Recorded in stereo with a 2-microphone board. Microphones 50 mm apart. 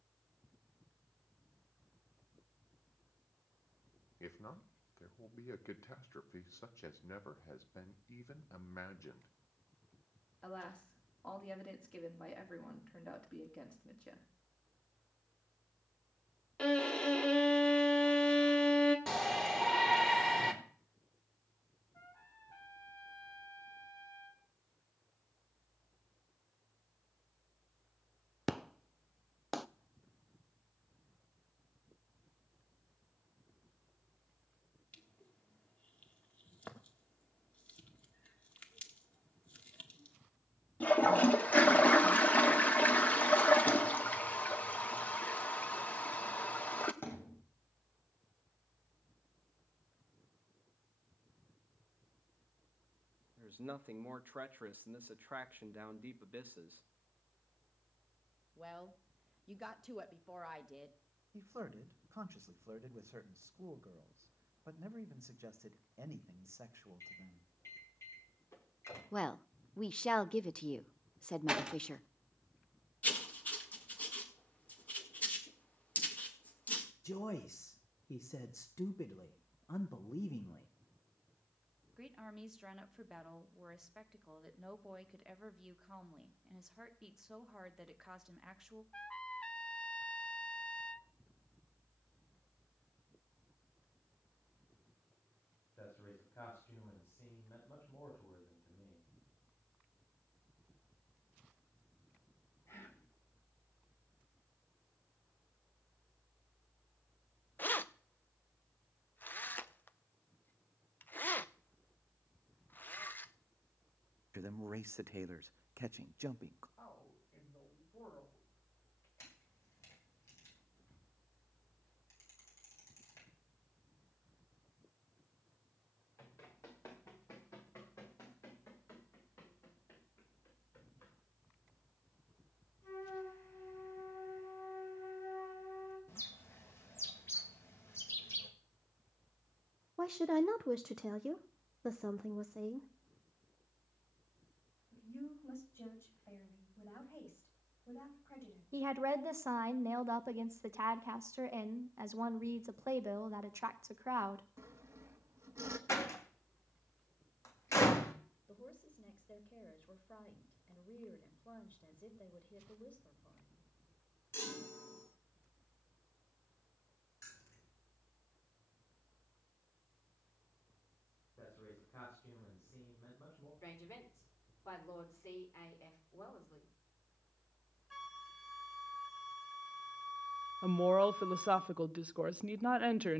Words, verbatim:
If not, there will be a catastrophe such as never has been even imagined. Alas, all the evidence given by everyone turned out to be against Mitya. There's nothing more treacherous than this attraction down deep abysses. Well, you got to it before I did. He flirted, consciously flirted with certain schoolgirls, but never even suggested anything sexual to them. Well, we shall give it to you, said Mother Fisher. Joyce, he said stupidly, unbelievingly. Great armies drawn up for battle were a spectacle that no boy could ever view calmly, and his heart beat so hard that it caused him actual... Desiree's costume and scene meant much more to her than to me. Them race the tailors, catching, jumping. How in the world? Why should I not wish to tell you? The something was saying. You must judge fairly, without haste, without prejudice. He had read the sign nailed up against the Tadcaster Inn, as one reads a playbill that attracts a crowd. The horses next their carriage were frightened, and reared and plunged as if they would hit the Whistler party. Desiree's costume and scene meant much more. Strange Events by Lord C A F Wellesley. A moral philosophical discourse need not enter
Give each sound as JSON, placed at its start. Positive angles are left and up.
{"t": 4.2, "sound": "a man speaking", "side_deg": 80, "distance_m": 1.6}
{"t": 10.4, "sound": "a woman speaking", "side_deg": 25, "distance_m": 3.5}
{"t": 16.6, "sound": "a violin", "side_deg": 20, "distance_m": 1.6}
{"t": 19.1, "sound": "a shout", "side_deg": 10, "distance_m": 3.5}
{"t": 21.9, "sound": "a trumpet", "side_deg": 85, "distance_m": 6.5}
{"t": 28.5, "sound": "an explosion", "side_deg": 0, "distance_m": 0.7}
{"t": 34.9, "sound": "crushing", "side_deg": 30, "distance_m": 1.8}
{"t": 40.8, "sound": "a toilet flushing", "side_deg": 30, "distance_m": 0.9}
{"t": 47.0, "sound": "a thud", "side_deg": 50, "distance_m": 4.5}
{"t": 53.4, "sound": "a man speaking", "side_deg": -40, "distance_m": 0.9}
{"t": 58.6, "sound": "a woman speaking", "side_deg": -10, "distance_m": 1.0}
{"t": 61.3, "sound": "a man speaking", "side_deg": -70, "distance_m": 1.4}
{"t": 67.0, "sound": "a microwave", "side_deg": 75, "distance_m": 3.5}
{"t": 69.1, "sound": "a woman speaking", "side_deg": 20, "distance_m": 0.6}
{"t": 71.5, "sound": "a door slam", "side_deg": -20, "distance_m": 1.1}
{"t": 73.0, "sound": "writing", "side_deg": 35, "distance_m": 1.9}
{"t": 77.0, "sound": "a man speaking", "side_deg": 85, "distance_m": 1.3}
{"t": 82.0, "sound": "a woman speaking", "side_deg": -5, "distance_m": 1.8}
{"t": 88.9, "sound": "a trumpet", "side_deg": 20, "distance_m": 0.5}
{"t": 95.8, "sound": "a man speaking", "side_deg": 55, "distance_m": 5.5}
{"t": 102.7, "sound": "whispering", "side_deg": 60, "distance_m": 9.0}
{"t": 107.6, "sound": "keys jangling", "side_deg": 40, "distance_m": 0.6}
{"t": 114.3, "sound": "a man speaking", "side_deg": -60, "distance_m": 0.5}
{"t": 116.8, "sound": "a man speaking", "side_deg": 90, "distance_m": 8.5}
{"t": 119.2, "sound": "a camera shutter", "side_deg": 80, "distance_m": 7.0}
{"t": 126.2, "sound": "running footsteps", "side_deg": 75, "distance_m": 7.0}
{"t": 132.8, "sound": "a flute", "side_deg": 55, "distance_m": 7.5}
{"t": 136.1, "sound": "a bird", "side_deg": 60, "distance_m": 2.5}
{"t": 140.0, "sound": "a woman speaking", "side_deg": -10, "distance_m": 0.8}
{"t": 144.9, "sound": "a woman speaking", "side_deg": 60, "distance_m": 7.5}
{"t": 148.7, "sound": "a woman speaking", "side_deg": -75, "distance_m": 1.1}
{"t": 154.6, "sound": "sawing", "side_deg": -70, "distance_m": 1.3}
{"t": 155.9, "sound": "a door slam", "side_deg": 80, "distance_m": 2.0}
{"t": 158.5, "sound": "a woman speaking", "side_deg": 40, "distance_m": 2.5}
{"t": 164.3, "sound": "a chime", "side_deg": 55, "distance_m": 7.0}
{"t": 167.2, "sound": "keys jangling", "side_deg": 85, "distance_m": 7.0}
{"t": 171.4, "sound": "a man speaking", "side_deg": 55, "distance_m": 7.5}
{"t": 173.6, "sound": "a woman speaking", "side_deg": 80, "distance_m": 5.0}
{"t": 177.9, "sound": "a flute", "side_deg": 5, "distance_m": 4.0}
{"t": 180.6, "sound": "a woman speaking", "side_deg": -30, "distance_m": 0.5}